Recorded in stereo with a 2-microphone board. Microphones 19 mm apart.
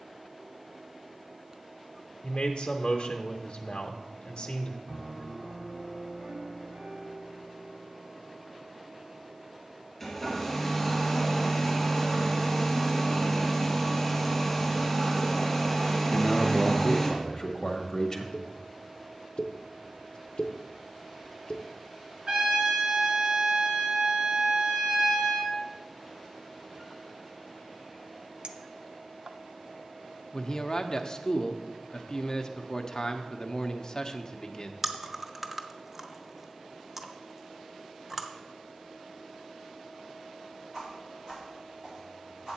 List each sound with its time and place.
2.2 s a man speaking: 65° left (ahead or behind), 0.7 m
4.9 s a piano: 75° right (ahead or behind), 2.5 m
10.0 s a hair dryer: centre (ahead or behind), 3 m
16.1 s a man speaking: 15° left (ahead or behind), 1.3 m
18.3 s a pop: 60° left (ahead or behind), 0.7 m
22.3 s a trumpet: 50° right (ahead or behind), 1.7 m
28.4 s a clink: 65° right (ahead or behind), 0.5 m
30.3 s a man speaking: 30° left (ahead or behind), 0.7 m
34.8 s chewing: 15° right (ahead or behind), 0.7 m
40.7 s a whoosh: 45° right (ahead or behind), 3.5 m